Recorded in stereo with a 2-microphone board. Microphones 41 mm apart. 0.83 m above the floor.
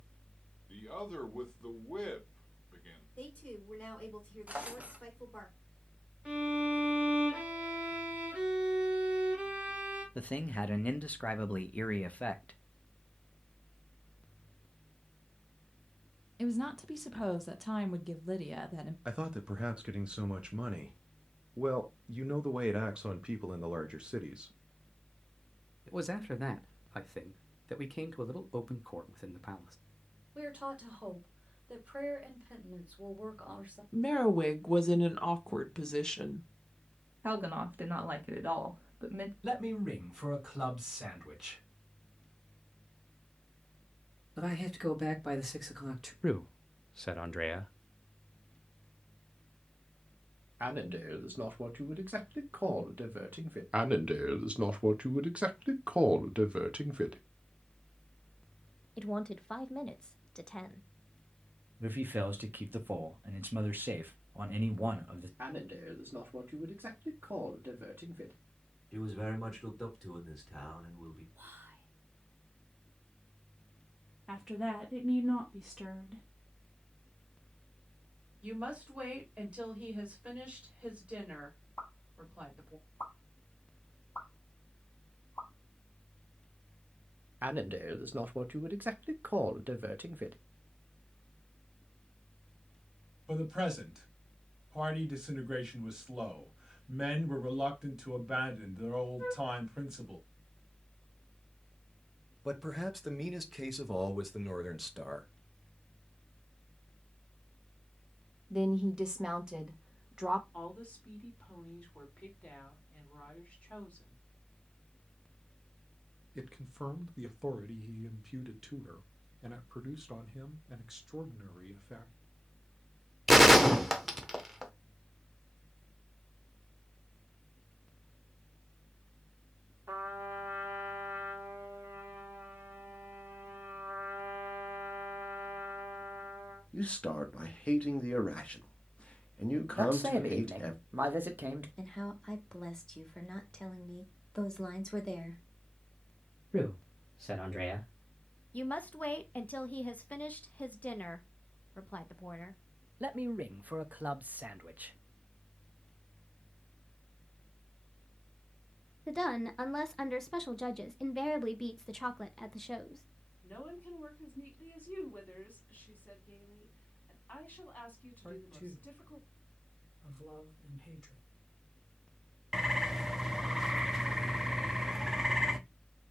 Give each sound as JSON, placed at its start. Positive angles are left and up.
{"t": 0.7, "sound": "a man speaking", "side_deg": 15, "distance_m": 1.3}
{"t": 3.2, "sound": "a woman speaking", "side_deg": 30, "distance_m": 2.5}
{"t": 4.5, "sound": "a drawer", "side_deg": -35, "distance_m": 0.7}
{"t": 6.2, "sound": "a violin", "side_deg": -25, "distance_m": 2.0}
{"t": 10.2, "sound": "a man speaking", "side_deg": 35, "distance_m": 0.7}
{"t": 16.4, "sound": "a woman speaking", "side_deg": 0, "distance_m": 0.8}
{"t": 19.1, "sound": "a man speaking", "side_deg": -25, "distance_m": 0.6}
{"t": 25.9, "sound": "a man speaking", "side_deg": 5, "distance_m": 0.8}
{"t": 30.4, "sound": "a woman speaking", "side_deg": -35, "distance_m": 1.8}
{"t": 33.9, "sound": "a woman speaking", "side_deg": 20, "distance_m": 0.7}
{"t": 37.2, "sound": "a woman speaking", "side_deg": -55, "distance_m": 1.1}
{"t": 39.4, "sound": "a man speaking", "side_deg": -10, "distance_m": 3.5}
{"t": 44.4, "sound": "a man speaking", "side_deg": -10, "distance_m": 1.3}
{"t": 46.2, "sound": "a man speaking", "side_deg": 15, "distance_m": 0.5}
{"t": 50.6, "sound": "a man speaking", "side_deg": -55, "distance_m": 1.3}
{"t": 53.7, "sound": "a man speaking", "side_deg": -30, "distance_m": 0.8}
{"t": 59.0, "sound": "a woman speaking", "side_deg": 20, "distance_m": 0.6}
{"t": 61.8, "sound": "a man speaking", "side_deg": -60, "distance_m": 1.0}
{"t": 65.4, "sound": "a man speaking", "side_deg": -65, "distance_m": 1.6}
{"t": 68.9, "sound": "a man speaking", "side_deg": 10, "distance_m": 3.0}
{"t": 71.3, "sound": "whispering", "side_deg": -75, "distance_m": 1.7}
{"t": 74.3, "sound": "a woman speaking", "side_deg": -5, "distance_m": 1.0}
{"t": 78.4, "sound": "a woman speaking", "side_deg": -25, "distance_m": 2.0}
{"t": 81.8, "sound": "a pop", "side_deg": 60, "distance_m": 1.6}
{"t": 87.4, "sound": "a man speaking", "side_deg": -50, "distance_m": 0.7}
{"t": 93.3, "sound": "a man speaking", "side_deg": -15, "distance_m": 1.7}
{"t": 99.2, "sound": "a flute", "side_deg": 25, "distance_m": 2.5}
{"t": 102.5, "sound": "a man speaking", "side_deg": -5, "distance_m": 0.8}
{"t": 108.5, "sound": "a woman speaking", "side_deg": -20, "distance_m": 1.2}
{"t": 110.5, "sound": "a woman speaking", "side_deg": 35, "distance_m": 2.0}
{"t": 116.3, "sound": "a man speaking", "side_deg": -10, "distance_m": 1.1}
{"t": 123.3, "sound": "a gunshot", "side_deg": -5, "distance_m": 0.8}
{"t": 129.9, "sound": "a trumpet", "side_deg": -75, "distance_m": 1.4}
{"t": 136.7, "sound": "a man speaking", "side_deg": 30, "distance_m": 0.9}
{"t": 139.8, "sound": "a man speaking", "side_deg": -60, "distance_m": 1.1}
{"t": 141.8, "sound": "a woman speaking", "side_deg": 15, "distance_m": 1.5}
{"t": 146.5, "sound": "a man speaking", "side_deg": 10, "distance_m": 1.2}
{"t": 148.5, "sound": "a woman speaking", "side_deg": 40, "distance_m": 0.6}
{"t": 153.0, "sound": "a man speaking", "side_deg": -45, "distance_m": 0.5}
{"t": 159.1, "sound": "a woman speaking", "side_deg": 10, "distance_m": 0.6}
{"t": 163.4, "sound": "a woman speaking", "side_deg": 45, "distance_m": 2.0}
{"t": 168.2, "sound": "a man speaking", "side_deg": 10, "distance_m": 2.5}
{"t": 172.5, "sound": "a bird", "side_deg": -10, "distance_m": 0.6}